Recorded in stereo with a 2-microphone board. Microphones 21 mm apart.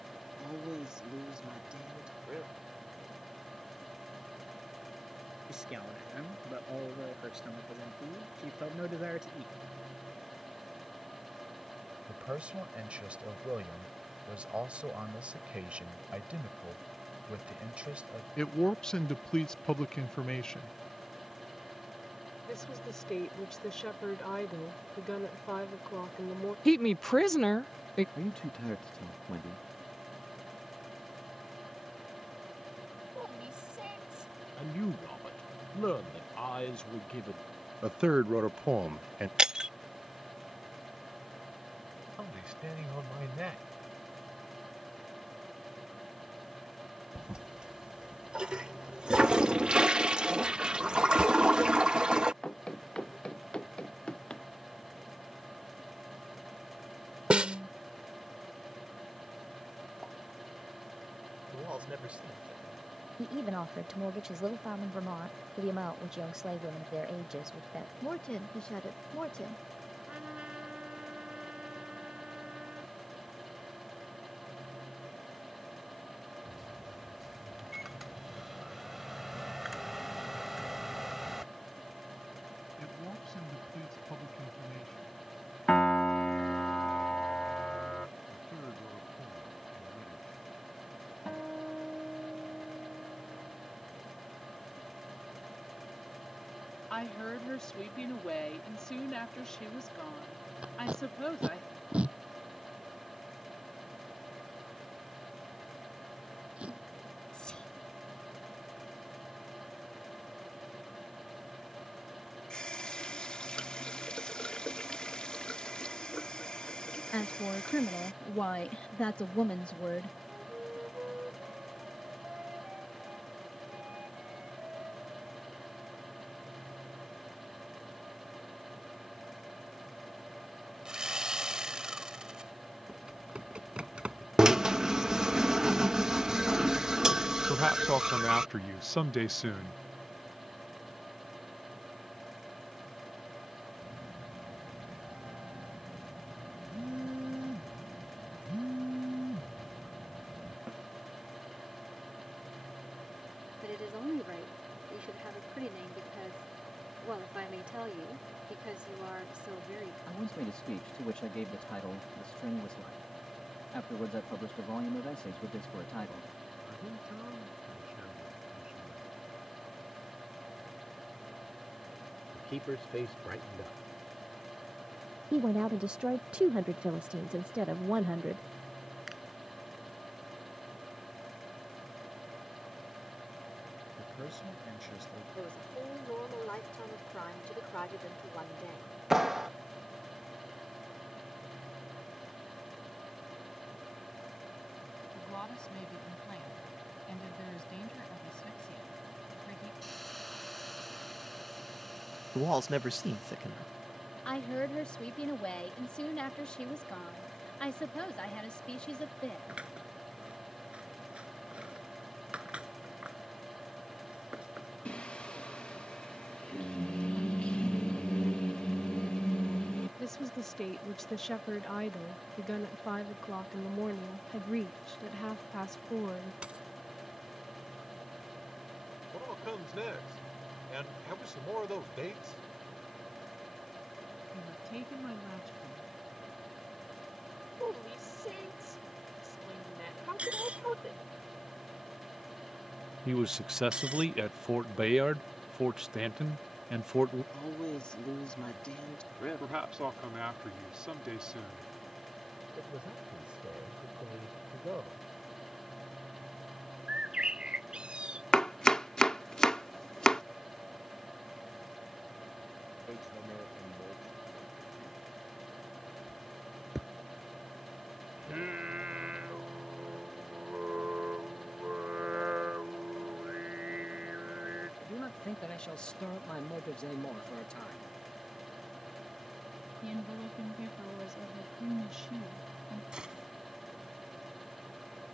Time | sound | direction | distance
0.4 | a woman speaking | 30° right (ahead or behind) | ?
5.5 | a man speaking | 25° right (ahead or behind) | ?
12.1 | a man speaking | 80° right | ?
18.4 | a man speaking | 30° left (ahead or behind) | ?
22.5 | a woman speaking | 25° left (ahead or behind) | ?
26.6 | a woman speaking | 15° left (ahead or behind) | ?
28.1 | a man speaking | 35° left (ahead or behind) | ?
33.1 | a woman speaking | 45° right (ahead or behind) | ?
34.6 | a man speaking | 50° left (ahead or behind) | ?
37.8 | a man speaking | 50° right (ahead or behind) | ?
39.4 | breaking glass | 40° right (ahead or behind) | ?
42.2 | a man speaking | 45° right (ahead or behind) | ?
47.1 | a toilet flushing | 50° right (ahead or behind) | ?
52.4 | running footsteps | 50° left (ahead or behind) | ?
57.3 | a snare drum | 65° right (ahead or behind) | ?
60.0 | a pop | centre (ahead or behind) | ?
61.5 | a man speaking | 80° right | ?
63.2 | a woman speaking | 25° right (ahead or behind) | ?
68.0 | a woman speaking | 50° left (ahead or behind) | ?
70.0 | a trumpet | 85° right | ?
76.5 | a microwave | 15° right (ahead or behind) | ?
82.8 | a man speaking | 25° left (ahead or behind) | ?
85.7 | a piano | 35° left (ahead or behind) | ?
88.3 | a man speaking | 40° left (ahead or behind) | ?
91.2 | a guitar | 15° right (ahead or behind) | ?
96.9 | a woman speaking | 30° left (ahead or behind) | ?
100.6 | tape being pulled | 80° right | ?
107.3 | whispering | 45° left (ahead or behind) | ?
112.5 | a running tap | 50° left (ahead or behind) | ?
117.1 | a woman speaking | 75° left (ahead or behind) | ?
120.2 | a flute | 75° right (ahead or behind) | ?
130.8 | sawing | 35° right (ahead or behind) | ?
132.9 | typing on a keyboard | 60° right (ahead or behind) | ?
134.4 | a drill | 30° right (ahead or behind) | ?
137.5 | a man speaking | 10° right (ahead or behind) | ?
143.8 | a phone buzzing | 80° right | ?
150.7 | a snare drum | 50° right (ahead or behind) | ?
153.6 | a woman speaking | 65° right (ahead or behind) | ?
160.1 | a man speaking | 55° left (ahead or behind) | ?
166.6 | a man speaking | 40° right (ahead or behind) | ?
172.3 | a man speaking | 15° left (ahead or behind) | ?
175.3 | a woman speaking | 70° right (ahead or behind) | ?
179.1 | a finger snap | 5° right (ahead or behind) | ?
184.0 | a man speaking | centre (ahead or behind) | ?
185.3 | a woman speaking | 80° left | ?
189.1 | a clap | 20° right (ahead or behind) | ?
195.2 | a woman speaking | 45° left (ahead or behind) | ?
199.8 | a hiss | 5° left (ahead or behind) | ?
202.3 | a man speaking | 5° right (ahead or behind) | ?
204.2 | a woman speaking | 50° left (ahead or behind) | ?
209.5 | scissors | 65° right (ahead or behind) | ?
214.8 | singing | 70° left (ahead or behind) | ?
220.0 | a woman speaking | 20° left (ahead or behind) | ?
226.4 | a dropped coin | 75° right (ahead or behind) | ?
229.1 | a man speaking | 25° right (ahead or behind) | ?
234.3 | a woman speaking | 10° right (ahead or behind) | ?
237.6 | a woman speaking | 10° right (ahead or behind) | ?
240.2 | cutlery clinking | 75° right (ahead or behind) | ?
243.1 | a man speaking | 25° right (ahead or behind) | ?
247.3 | a woman speaking | 55° left (ahead or behind) | ?
249.4 | a man speaking | 40° right (ahead or behind) | ?
252.6 | a man speaking | 65° right (ahead or behind) | ?
256.9 | a bird | 60° right (ahead or behind) | ?
258.3 | chopping | 40° left (ahead or behind) | ?
262.9 | hammering | 10° right (ahead or behind) | ?
268.2 | singing | 75° right (ahead or behind) | ?
274.8 | a man speaking | 50° left (ahead or behind) | ?
279.8 | a woman speaking | 25° right (ahead or behind) | ?
282.9 | a gunshot | 40° right (ahead or behind) | ?